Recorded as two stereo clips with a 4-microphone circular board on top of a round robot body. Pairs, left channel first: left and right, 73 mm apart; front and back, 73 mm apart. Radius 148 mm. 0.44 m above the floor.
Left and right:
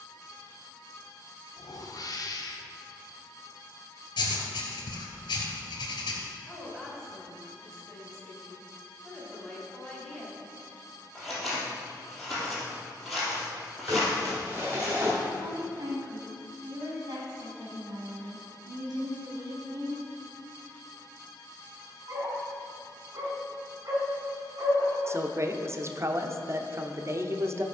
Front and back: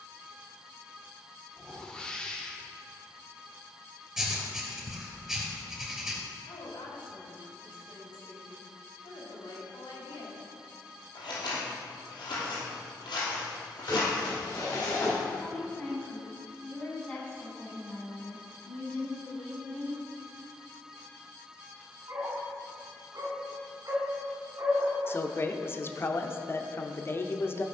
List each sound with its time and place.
1.6 s a whoosh: 80° left, 1.8 m
4.2 s writing: 100° left, 2.5 m
6.5 s a woman speaking: 5° left, 4.5 m
11.2 s scissors: straight ahead, 5 m
13.9 s crumpling: 35° right, 4.5 m
15.4 s a woman speaking: 75° right, 4.5 m
22.1 s a dog barking: 135° right, 2.5 m
25.1 s a man speaking: 50° right, 1.2 m